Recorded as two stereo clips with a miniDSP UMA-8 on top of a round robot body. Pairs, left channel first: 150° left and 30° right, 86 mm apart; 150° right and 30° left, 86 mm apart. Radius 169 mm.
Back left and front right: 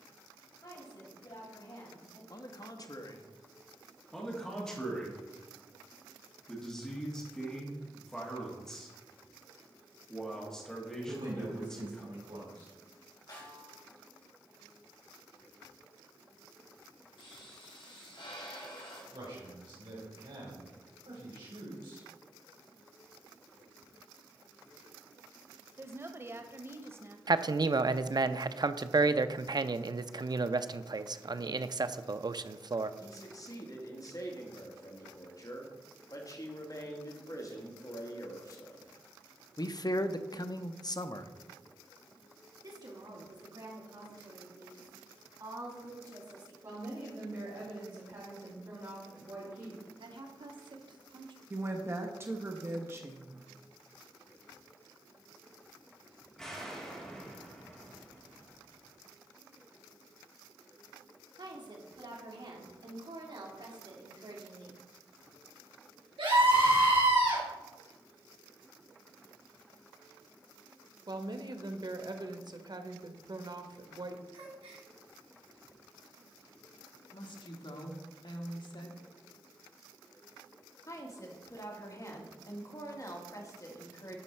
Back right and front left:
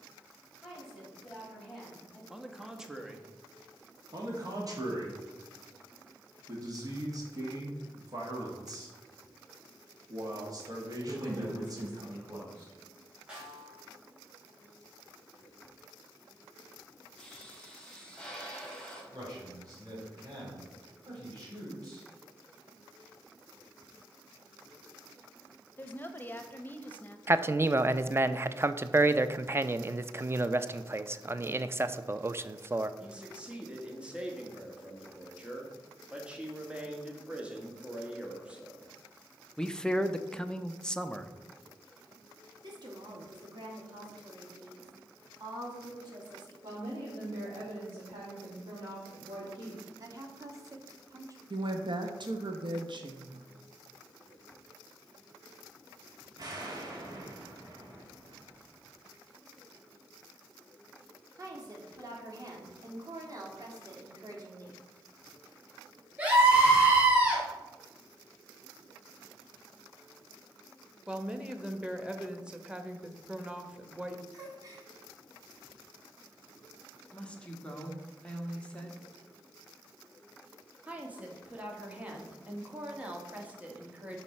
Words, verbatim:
Hyacinth, get out her hand. On the contrary, on the contrary, the disease gained virulence, while starvation met with some conquest. Brushing his lip now, but he shoots. There's nobody after me just now. Captain Nemo and his men had come to bury their companion in this communal resting place on the inaccessible ocean floor. He succeeded in saving her from the torture, but she remained in prison for a year or so. We feared the coming summer. Mister Morrow was the grand repository of these. All the little Josephs. While many of them bear evidence of having been thrown off the White Heat. At half past six, punch. He went back to her bed chamber. Hyacinth put out her hand, and Coronel pressed it encouragingly. While many of them bear evidence of having been thrown off at White. Must you go? Naomi said. Hyacinth put out her hand, and Coronel pressed it encouragingly.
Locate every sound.
0.6 s a woman speaking: 110° left, 4.5 m; by 2.2 s 120° left, 5.5 m
2.3 s a man speaking: 115° left, 1.0 m
4.1 s a man speaking: 65° left, 1.9 m
11.1 s a woman speaking: 10° right, 3.5 m
13.3 s a snare drum: 110° left, 3 m
17.2 s a pop: 130° left, 1.5 m
19.1 s a man speaking: 10° right, 4.5 m
25.8 s a woman speaking: 85° right, 0.8 m
27.3 s a man speaking: 25° right, 0.6 m
33.0 s a man speaking: 105° left, 1.5 m
39.6 s a man speaking: 130° left, 0.7 m
42.6 s a woman speaking: 5° left, 2.5 m
46.6 s a woman speaking: 20° left, 3 m
50.0 s a woman speaking: 15° right, 1.4 m
51.5 s a woman speaking: 30° left, 0.9 m
56.4 s an explosion: 65° left, 2 m
61.4 s a woman speaking: 10° right, 2.5 m
66.2 s a scream: 35° right, 4 m
71.1 s a woman speaking: 45° right, 1.1 m
74.3 s a gasp: 20° right, 1.1 m
77.1 s a woman speaking: 130° left, 1.4 m
80.9 s a woman speaking: 100° left, 1.6 m